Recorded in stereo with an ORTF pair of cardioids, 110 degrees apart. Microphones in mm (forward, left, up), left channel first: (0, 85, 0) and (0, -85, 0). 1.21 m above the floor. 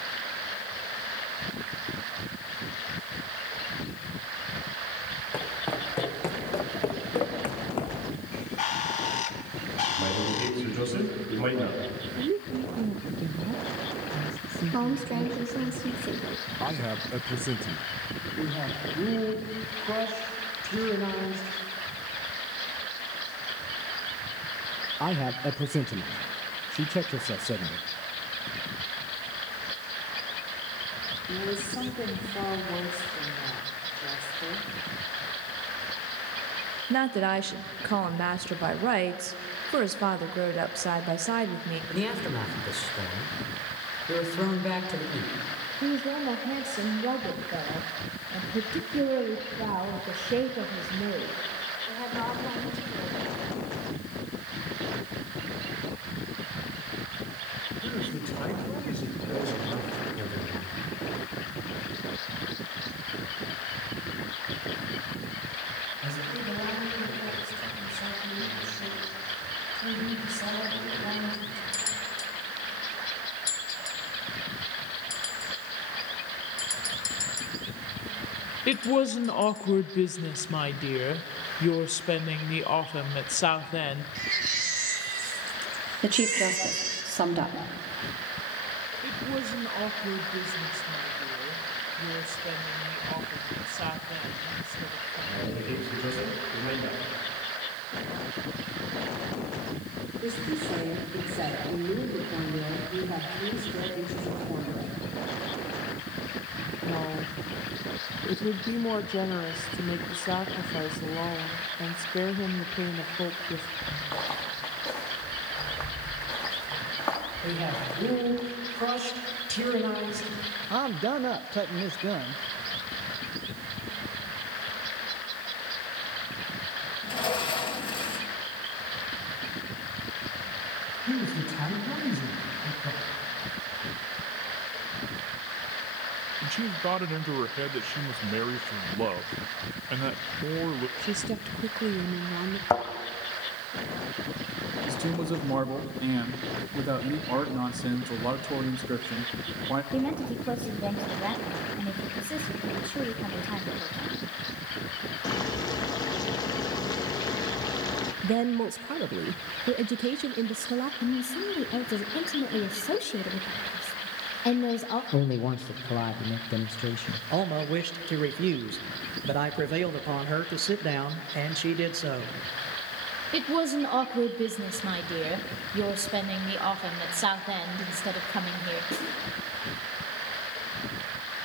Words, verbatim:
I have a placenta. We have ruled, crushed, tyrannized. I have a presentiment. She checked herself suddenly. There was something far worse than that, Jasper. Not that I should call him master by rights, for his father growed up side by side with me. In the aftermath of this storm, we were thrown back to the Eden. He was one a handsome, rugged fellow, and particularly proud of the shape of his nose. I had not long to go. Where's the tide? What is it? There's enough for everyone. As a big around the world is taking something in the ship, we need to celebrate the language. It was an awkward business, my dear, your spending the autumn at Southend. The Chief Justice summed up. It was an awkward business, my dear, your spending the autumn at Southend instead of... This is the same, except in lieu of the cornmeal, we have three square inches of cornmeal. No. It would be more generous to make the sacrifice alone and spare him the pain of hope with We have ruled, crushed, tyrannized. I'm done up cutting this gun. Here's the tide rising. And she's got it into her head that she must marry for love, and that poor little... She stepped quickly in and one. His tomb was of marble and, without any art nonsense or laudatory inscription, why... We meant to keep close to the banks of the Rapid, and if you persisted, we would surely come in time to work on. Then, most probably, her education in the Scholastic means somebody else is intimately associated with that person. And knows all... Only once did Calliope make demonstration. Alma wished to refuse, but I prevailed upon her to sit down, and she did so. It was an awkward business, my dear, your spending the autumn at Southend instead of coming here.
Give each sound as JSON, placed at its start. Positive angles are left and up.
{"t": 5.3, "sound": "footsteps", "azimuth_deg": 10, "distance_m": 4.5}
{"t": 8.3, "sound": "a bird", "azimuth_deg": 45, "distance_m": 0.6}
{"t": 9.9, "sound": "a man speaking", "azimuth_deg": -70, "distance_m": 7.0}
{"t": 12.2, "sound": "a woman speaking", "azimuth_deg": -40, "distance_m": 0.8}
{"t": 14.7, "sound": "a woman speaking", "azimuth_deg": -30, "distance_m": 2.5}
{"t": 16.6, "sound": "a man speaking", "azimuth_deg": -15, "distance_m": 0.9}
{"t": 18.4, "sound": "a man speaking", "azimuth_deg": -20, "distance_m": 2.5}
{"t": 25.0, "sound": "a man speaking", "azimuth_deg": 0, "distance_m": 0.6}
{"t": 31.3, "sound": "a woman speaking", "azimuth_deg": 10, "distance_m": 2.5}
{"t": 36.9, "sound": "a woman speaking", "azimuth_deg": -70, "distance_m": 1.1}
{"t": 41.9, "sound": "a man speaking", "azimuth_deg": 0, "distance_m": 3.5}
{"t": 45.8, "sound": "a woman speaking", "azimuth_deg": -45, "distance_m": 1.6}
{"t": 51.9, "sound": "a woman speaking", "azimuth_deg": 0, "distance_m": 5.5}
{"t": 57.8, "sound": "a man speaking", "azimuth_deg": 5, "distance_m": 6.0}
{"t": 59.3, "sound": "a man speaking", "azimuth_deg": -15, "distance_m": 4.0}
{"t": 66.0, "sound": "a man speaking", "azimuth_deg": -45, "distance_m": 8.0}
{"t": 71.7, "sound": "a bell", "azimuth_deg": 20, "distance_m": 1.0}
{"t": 78.7, "sound": "a woman speaking", "azimuth_deg": 45, "distance_m": 0.9}
{"t": 84.2, "sound": "a baby crying", "azimuth_deg": -55, "distance_m": 4.0}
{"t": 86.0, "sound": "a woman speaking", "azimuth_deg": -50, "distance_m": 2.0}
{"t": 89.0, "sound": "a woman speaking", "azimuth_deg": -55, "distance_m": 1.8}
{"t": 95.2, "sound": "a man speaking", "azimuth_deg": -60, "distance_m": 9.5}
{"t": 100.2, "sound": "a woman speaking", "azimuth_deg": -30, "distance_m": 3.0}
{"t": 106.8, "sound": "a woman speaking", "azimuth_deg": 25, "distance_m": 0.7}
{"t": 113.8, "sound": "footsteps", "azimuth_deg": 15, "distance_m": 6.0}
{"t": 117.4, "sound": "a man speaking", "azimuth_deg": -40, "distance_m": 5.5}
{"t": 120.7, "sound": "a man speaking", "azimuth_deg": -40, "distance_m": 0.5}
{"t": 127.0, "sound": "a sliding door", "azimuth_deg": 30, "distance_m": 1.5}
{"t": 131.1, "sound": "a man speaking", "azimuth_deg": -10, "distance_m": 7.0}
{"t": 136.4, "sound": "a man speaking", "azimuth_deg": -40, "distance_m": 0.6}
{"t": 141.0, "sound": "a woman speaking", "azimuth_deg": -50, "distance_m": 0.9}
{"t": 142.7, "sound": "a thud", "azimuth_deg": 20, "distance_m": 2.5}
{"t": 144.8, "sound": "a man speaking", "azimuth_deg": -25, "distance_m": 1.6}
{"t": 149.9, "sound": "a woman speaking", "azimuth_deg": -10, "distance_m": 2.5}
{"t": 155.2, "sound": "boiling", "azimuth_deg": 25, "distance_m": 1.1}
{"t": 158.2, "sound": "a woman speaking", "azimuth_deg": -55, "distance_m": 0.6}
{"t": 161.0, "sound": "a woman speaking", "azimuth_deg": 40, "distance_m": 1.2}
{"t": 165.1, "sound": "a man speaking", "azimuth_deg": 55, "distance_m": 0.8}
{"t": 167.3, "sound": "a man speaking", "azimuth_deg": -65, "distance_m": 0.9}
{"t": 173.3, "sound": "a woman speaking", "azimuth_deg": -35, "distance_m": 1.5}
{"t": 178.9, "sound": "a snare drum", "azimuth_deg": -35, "distance_m": 8.5}